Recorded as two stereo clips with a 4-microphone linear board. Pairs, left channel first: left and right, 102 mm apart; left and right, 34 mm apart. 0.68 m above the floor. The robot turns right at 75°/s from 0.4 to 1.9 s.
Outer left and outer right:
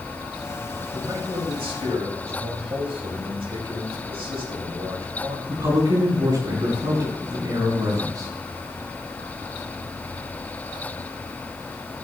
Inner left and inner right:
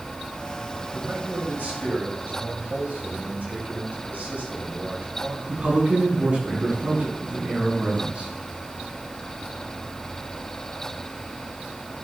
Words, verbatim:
The regulated spirit is not wholesome when taken into the system where Republican enforcement would have the era of reverence.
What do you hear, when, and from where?
0.9 s a man speaking: 150° right, 3 m; by 5.4 s 80° right, 3 m
5.5 s a man speaking: 45° right (ahead or behind), 5 m